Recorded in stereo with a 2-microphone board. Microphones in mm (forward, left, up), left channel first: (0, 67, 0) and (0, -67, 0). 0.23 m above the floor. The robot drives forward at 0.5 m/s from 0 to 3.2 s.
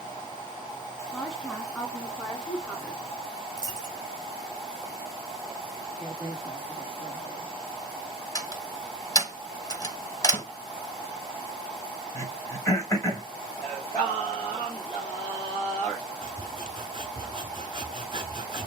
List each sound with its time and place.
1.1 s a woman speaking: centre (ahead or behind), 1.9 m
3.6 s a dropped coin: 30° right (ahead or behind), 1.0 m
6.0 s a woman speaking: 20° right (ahead or behind), 4 m
8.3 s a door slam: 30° left (ahead or behind), 0.9 m
12.2 s throat clearing: 25° left (ahead or behind), 0.9 m
13.6 s singing: 10° left (ahead or behind), 2 m
16.2 s sawing: 35° right (ahead or behind), 0.8 m